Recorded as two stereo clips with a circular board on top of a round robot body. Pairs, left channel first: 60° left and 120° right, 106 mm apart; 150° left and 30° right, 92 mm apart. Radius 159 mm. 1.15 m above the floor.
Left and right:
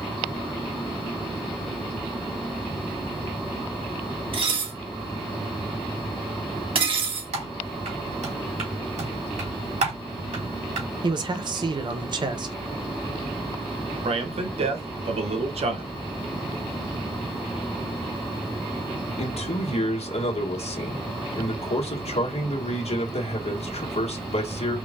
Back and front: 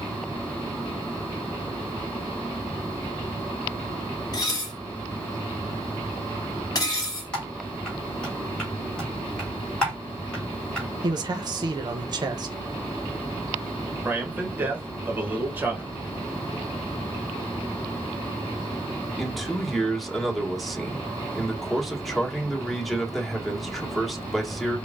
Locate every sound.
4.3 s dishes clattering: 160° right, 1.2 m
7.3 s typing on a keyboard: 125° right, 2.5 m
11.0 s a man speaking: 75° right, 1.0 m
14.1 s a man speaking: 100° right, 1.5 m
19.2 s a man speaking: 60° left, 1.7 m